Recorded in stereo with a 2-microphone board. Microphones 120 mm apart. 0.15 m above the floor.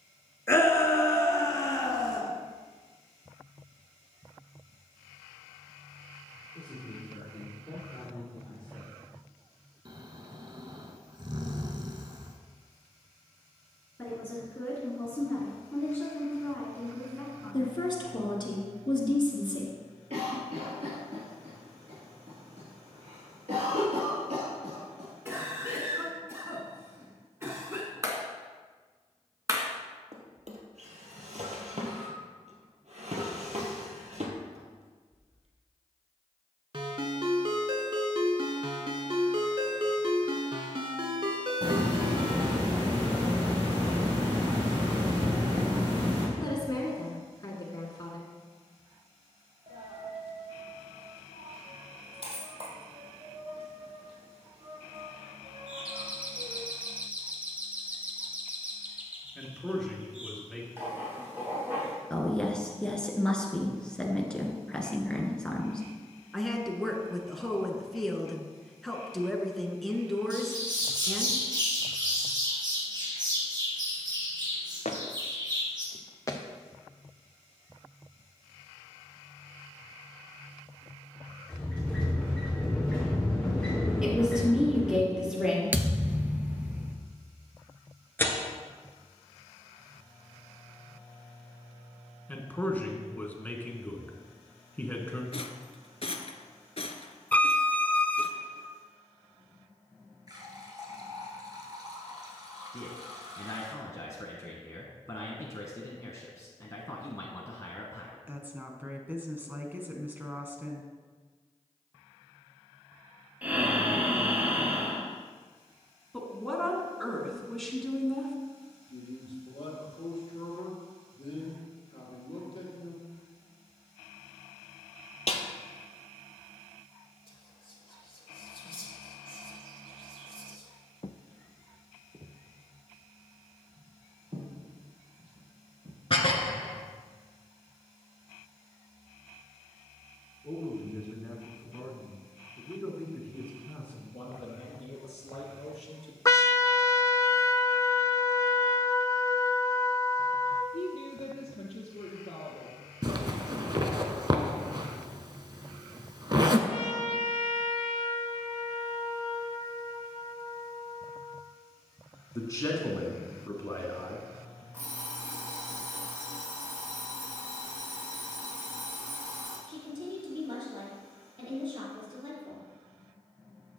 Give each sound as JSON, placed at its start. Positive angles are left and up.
{"t": 0.5, "sound": "a shout", "side_deg": 25, "distance_m": 2.5}
{"t": 6.5, "sound": "a man speaking", "side_deg": 5, "distance_m": 3.5}
{"t": 9.8, "sound": "snoring", "side_deg": -40, "distance_m": 0.9}
{"t": 14.0, "sound": "a woman speaking", "side_deg": 20, "distance_m": 2.0}
{"t": 17.5, "sound": "a woman speaking", "side_deg": 40, "distance_m": 2.0}
{"t": 20.1, "sound": "a cough", "side_deg": -65, "distance_m": 3.0}
{"t": 25.2, "sound": "a cough", "side_deg": -20, "distance_m": 1.5}
{"t": 28.0, "sound": "a clap", "side_deg": -30, "distance_m": 1.6}
{"t": 30.1, "sound": "a drawer", "side_deg": -75, "distance_m": 2.0}
{"t": 36.7, "sound": "a ringtone", "side_deg": -45, "distance_m": 1.1}
{"t": 41.6, "sound": "a hiss", "side_deg": -40, "distance_m": 3.0}
{"t": 46.4, "sound": "a woman speaking", "side_deg": 35, "distance_m": 2.0}
{"t": 49.7, "sound": "a dropped coin", "side_deg": -60, "distance_m": 2.5}
{"t": 55.7, "sound": "a doorbell", "side_deg": -15, "distance_m": 1.8}
{"t": 59.4, "sound": "a man speaking", "side_deg": 5, "distance_m": 2.5}
{"t": 60.8, "sound": "writing", "side_deg": -20, "distance_m": 3.5}
{"t": 62.1, "sound": "a woman speaking", "side_deg": 5, "distance_m": 1.6}
{"t": 66.3, "sound": "a woman speaking", "side_deg": 0, "distance_m": 1.5}
{"t": 70.3, "sound": "a bird", "side_deg": -40, "distance_m": 2.5}
{"t": 74.8, "sound": "footsteps", "side_deg": 80, "distance_m": 1.7}
{"t": 81.5, "sound": "a sliding door", "side_deg": 10, "distance_m": 2.5}
{"t": 84.0, "sound": "a woman speaking", "side_deg": -5, "distance_m": 3.5}
{"t": 85.7, "sound": "a thud", "side_deg": -15, "distance_m": 1.1}
{"t": 88.2, "sound": "tearing paper", "side_deg": 20, "distance_m": 1.4}
{"t": 92.3, "sound": "a man speaking", "side_deg": 15, "distance_m": 1.4}
{"t": 95.3, "sound": "a rattle", "side_deg": 60, "distance_m": 0.7}
{"t": 97.3, "sound": "a violin", "side_deg": 15, "distance_m": 0.6}
{"t": 100.3, "sound": "a running tap", "side_deg": -35, "distance_m": 1.9}
{"t": 102.7, "sound": "a man speaking", "side_deg": 25, "distance_m": 1.2}
{"t": 108.3, "sound": "a woman speaking", "side_deg": -15, "distance_m": 1.1}
{"t": 113.4, "sound": "breathing", "side_deg": -15, "distance_m": 1.2}
{"t": 116.1, "sound": "a woman speaking", "side_deg": 0, "distance_m": 1.8}
{"t": 118.9, "sound": "a man speaking", "side_deg": 50, "distance_m": 3.0}
{"t": 125.3, "sound": "a snare drum", "side_deg": 60, "distance_m": 1.2}
{"t": 127.3, "sound": "whispering", "side_deg": 45, "distance_m": 2.5}
{"t": 131.0, "sound": "footsteps", "side_deg": 55, "distance_m": 0.8}
{"t": 136.1, "sound": "dishes clattering", "side_deg": 50, "distance_m": 1.4}
{"t": 140.4, "sound": "a man speaking", "side_deg": 15, "distance_m": 2.0}
{"t": 144.1, "sound": "a man speaking", "side_deg": 55, "distance_m": 2.5}
{"t": 146.2, "sound": "a trumpet", "side_deg": 30, "distance_m": 0.6}
{"t": 150.7, "sound": "a woman speaking", "side_deg": 55, "distance_m": 1.9}
{"t": 153.0, "sound": "a zipper", "side_deg": -40, "distance_m": 0.8}
{"t": 156.7, "sound": "a trumpet", "side_deg": 55, "distance_m": 2.5}
{"t": 162.3, "sound": "a man speaking", "side_deg": 30, "distance_m": 1.7}
{"t": 164.7, "sound": "an alarm clock", "side_deg": -20, "distance_m": 4.0}
{"t": 169.7, "sound": "a woman speaking", "side_deg": -45, "distance_m": 3.5}